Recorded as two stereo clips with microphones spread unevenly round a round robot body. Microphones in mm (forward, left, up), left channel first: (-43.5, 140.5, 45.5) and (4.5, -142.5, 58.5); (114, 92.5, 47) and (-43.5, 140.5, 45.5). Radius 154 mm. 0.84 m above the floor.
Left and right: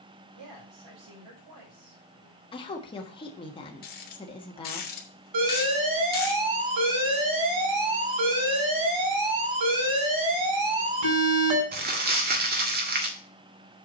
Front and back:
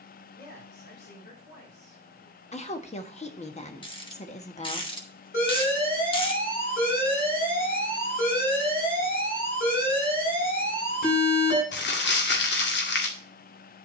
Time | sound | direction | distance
0.3 | a man speaking | 75° right | 4.5 m
2.5 | a woman speaking | 30° left | 1.4 m
3.8 | a rattle | 40° left | 2.5 m
5.3 | an alarm | 65° right | 5.5 m
11.7 | crumpling | 20° right | 1.8 m